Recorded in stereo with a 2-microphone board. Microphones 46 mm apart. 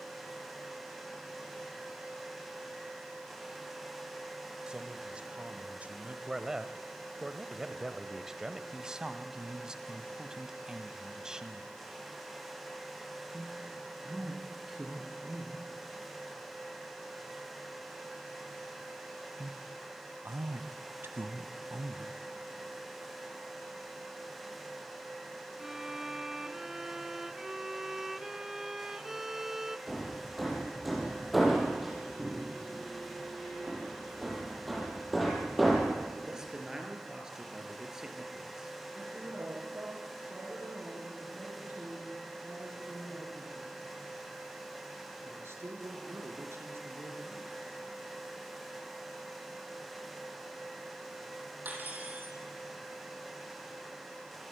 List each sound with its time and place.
4.7 s a man speaking: 20° right (ahead or behind), 1.5 m; by 6.2 s 35° right (ahead or behind), 2 m
6.3 s a man speaking: 10° right (ahead or behind), 1.0 m
8.7 s a man speaking: 15° right (ahead or behind), 1.6 m
13.3 s a man speaking: 10° right (ahead or behind), 5 m
19.4 s a man speaking: 60° right (ahead or behind), 1.8 m
25.6 s a violin: 10° right (ahead or behind), 1.1 m
29.9 s hammering: centre (ahead or behind), 8.5 m
36.2 s a man speaking: 15° right (ahead or behind), 5 m
38.9 s a woman speaking: 45° right (ahead or behind), 9.5 m
45.2 s a man speaking: 70° right (ahead or behind), 5 m
51.6 s cutlery clinking: 45° right (ahead or behind), 6 m